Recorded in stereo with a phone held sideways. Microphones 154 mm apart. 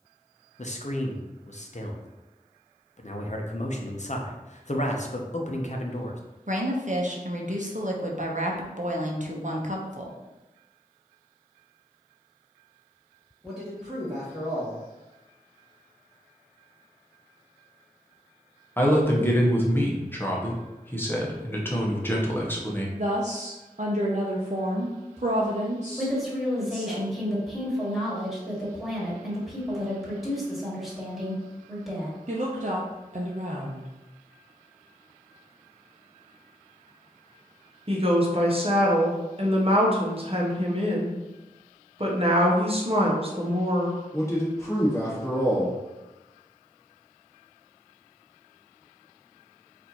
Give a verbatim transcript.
The screen was still, but now we heard a commotion inside, the rasp of opening cabin doors. Drain the fish and reduce the liquid by rapid boiling to one cupful. What did it prove after all? I let them get in with me, Charlie, he said in a tone of gentle explanation. Thus, under another form, Providence. With this realization came the painful knowledge that the planet and the people that had produced this understanding were dead. He looked up and around. He goes by saddle, and the mountains hem him in. But now he smiles the more. What did it prove after all?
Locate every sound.
0.6 s a man speaking: 50° left (ahead or behind), 0.7 m
6.5 s a woman speaking: 55° right (ahead or behind), 0.8 m
13.4 s a man speaking: 5° right (ahead or behind), 1.1 m
18.8 s a woman speaking: 15° left (ahead or behind), 0.9 m
23.0 s a woman speaking: 50° right (ahead or behind), 0.6 m
26.0 s a woman speaking: centre (ahead or behind), 1.6 m
32.3 s a woman speaking: 50° right (ahead or behind), 0.6 m
37.9 s a woman speaking: 40° right (ahead or behind), 0.9 m
44.1 s a man speaking: 20° left (ahead or behind), 2.0 m